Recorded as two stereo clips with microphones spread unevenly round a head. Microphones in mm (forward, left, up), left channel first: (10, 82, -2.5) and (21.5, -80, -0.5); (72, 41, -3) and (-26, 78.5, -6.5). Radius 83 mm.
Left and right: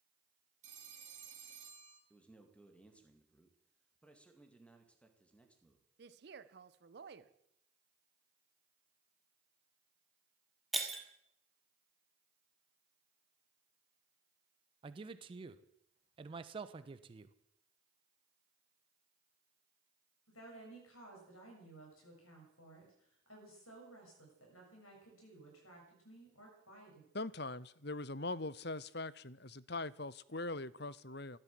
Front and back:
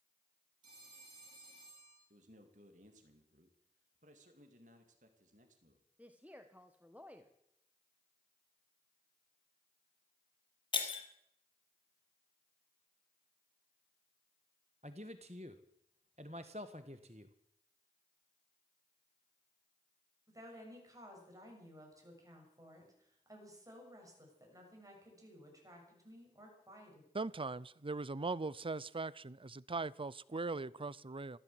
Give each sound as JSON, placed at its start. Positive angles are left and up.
{"t": 0.6, "sound": "a phone ringing", "azimuth_deg": -135, "distance_m": 3.5}
{"t": 2.1, "sound": "a man speaking", "azimuth_deg": 180, "distance_m": 2.5}
{"t": 6.0, "sound": "a woman speaking", "azimuth_deg": -120, "distance_m": 1.2}
{"t": 10.7, "sound": "breaking glass", "azimuth_deg": 5, "distance_m": 2.5}
{"t": 14.8, "sound": "a man speaking", "azimuth_deg": -150, "distance_m": 1.1}
{"t": 20.3, "sound": "a woman speaking", "azimuth_deg": 100, "distance_m": 7.0}
{"t": 27.1, "sound": "a man speaking", "azimuth_deg": 125, "distance_m": 0.5}